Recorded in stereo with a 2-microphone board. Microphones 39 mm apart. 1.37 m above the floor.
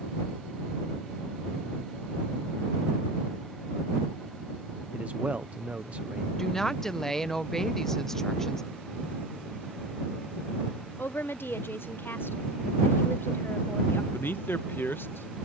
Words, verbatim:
It is well to know this arrangement. Do not delay and obey these instructions. Over Medea, Jason cast her, and he lifted her aboard the ark. Beneath their pierced,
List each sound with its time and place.
4.9 s a man speaking: 40° right (ahead or behind)
6.4 s a woman speaking: 10° left (ahead or behind)
11.0 s a woman speaking: 70° left (ahead or behind)
14.1 s a man speaking: 65° left (ahead or behind)